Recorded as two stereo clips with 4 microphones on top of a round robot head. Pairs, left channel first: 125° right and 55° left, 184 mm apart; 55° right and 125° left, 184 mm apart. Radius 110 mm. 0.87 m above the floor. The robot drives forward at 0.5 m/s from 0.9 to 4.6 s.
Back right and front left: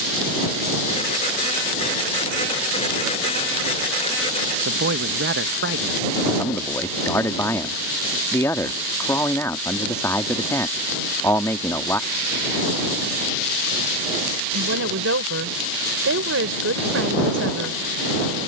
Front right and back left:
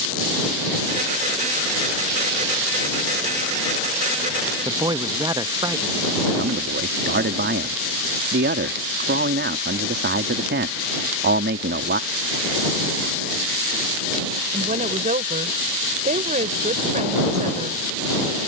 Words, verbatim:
The boy was rather frightened. Some of the boys darted by him, the others crawling out under the sides of the tent, all making a lot. And when it was over, they were as good friends as ever.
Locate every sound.
4.7 s a man speaking: 55° left
6.4 s a man speaking: 160° left
14.5 s a woman speaking: 70° left